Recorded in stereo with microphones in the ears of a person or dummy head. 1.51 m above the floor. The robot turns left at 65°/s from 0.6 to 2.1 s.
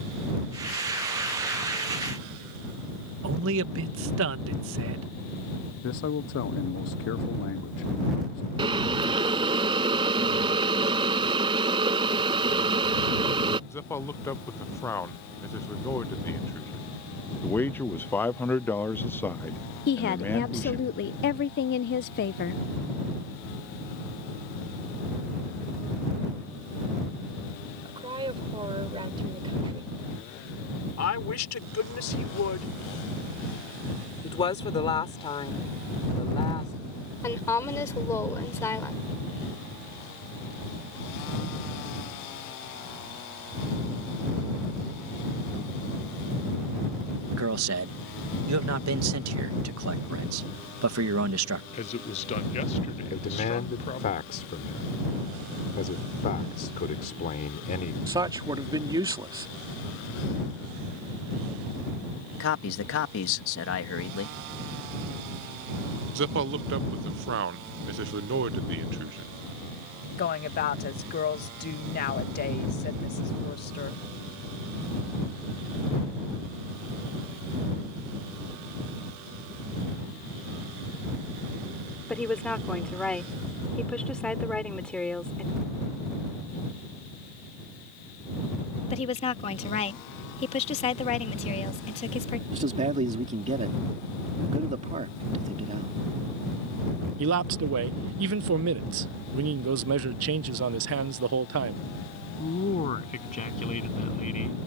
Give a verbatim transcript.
Only a bit stunned, it said. This I will tell in most careful language. Zephyr looked up with a frown as if regarded the intrusion. The wager was five hundred dollars a side. He had absolutely everything in his favor. A cry of horror ran through the country. I wish to goodness he would. It was for the last time. The last. An ominous lull and silence. The girl said, "You have not been sent here to collect rents, but for your own destruction." As it was done yesterday. It demanded facts from him, as if facts could explain anything. Such would have been useless. Copies, the copies, said I hurriedly. Zephyr looked up with a frown, as if annoyed at the intrusion. Going about as girls do nowadays, said Missus Brewster. But he was not going to write. He pushed aside the writing materials and... But he was not going to write. He pushed aside the writing materials and took his... Just as badly as we can get it. Go to the park to think it out. He lapsed away, even for minutes, wringing those measured changes on his hands the whole time. Lord, ejaculated that lady.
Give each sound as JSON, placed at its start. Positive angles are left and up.
{"t": 3.2, "sound": "a man speaking", "side_deg": -75}
{"t": 5.8, "sound": "a man speaking", "side_deg": 60}
{"t": 8.6, "sound": "boiling", "side_deg": -30}
{"t": 13.7, "sound": "a man speaking", "side_deg": 20}
{"t": 17.4, "sound": "a man speaking", "side_deg": 15}
{"t": 19.9, "sound": "a woman speaking", "side_deg": 55}
{"t": 27.9, "sound": "a woman speaking", "side_deg": -30}
{"t": 31.0, "sound": "a woman speaking", "side_deg": 90}
{"t": 34.2, "sound": "a woman speaking", "side_deg": 30}
{"t": 37.2, "sound": "a woman speaking", "side_deg": 10}
{"t": 47.3, "sound": "a man speaking", "side_deg": -70}
{"t": 51.7, "sound": "a man speaking", "side_deg": 35}
{"t": 53.1, "sound": "a man speaking", "side_deg": 45}
{"t": 58.1, "sound": "a man speaking", "side_deg": -15}
{"t": 62.3, "sound": "a man speaking", "side_deg": 70}
{"t": 66.2, "sound": "a man speaking", "side_deg": -70}
{"t": 70.2, "sound": "a woman speaking", "side_deg": 55}
{"t": 82.1, "sound": "a woman speaking", "side_deg": 10}
{"t": 88.9, "sound": "a woman speaking", "side_deg": 30}
{"t": 92.5, "sound": "a man speaking", "side_deg": -30}
{"t": 97.2, "sound": "a man speaking", "side_deg": -65}
{"t": 102.4, "sound": "a man speaking", "side_deg": 40}